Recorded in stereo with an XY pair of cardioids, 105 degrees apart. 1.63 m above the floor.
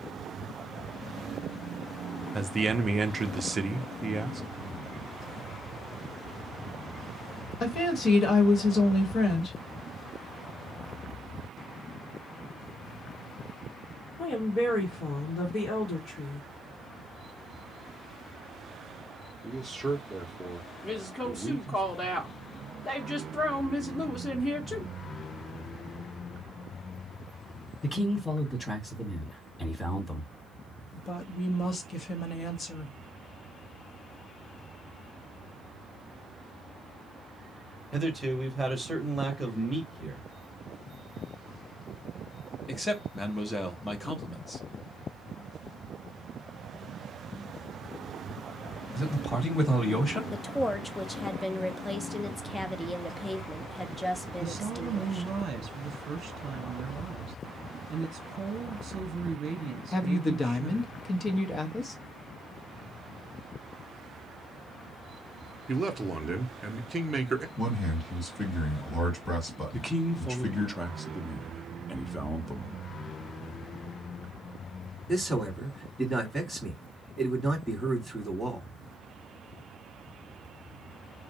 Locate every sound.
2.3 s a man speaking: 20° right, 0.5 m
7.6 s a woman speaking: 55° left, 1.1 m
14.2 s a woman speaking: 55° left, 0.9 m
19.4 s a man speaking: straight ahead, 0.8 m
20.8 s a woman speaking: 30° left, 1.0 m
27.8 s a man speaking: 30° left, 1.4 m
30.9 s a woman speaking: 45° left, 0.8 m
37.9 s a man speaking: 10° right, 0.9 m
42.7 s a man speaking: 20° left, 0.8 m
49.0 s a man speaking: 30° left, 1.4 m
50.3 s a woman speaking: 15° left, 0.6 m
54.4 s a woman speaking: 50° right, 1.1 m
59.9 s a woman speaking: 40° left, 0.7 m
65.7 s a man speaking: 25° right, 0.7 m
67.6 s a man speaking: 25° left, 1.4 m
69.7 s a man speaking: 10° left, 0.7 m
75.1 s a man speaking: 15° left, 1.2 m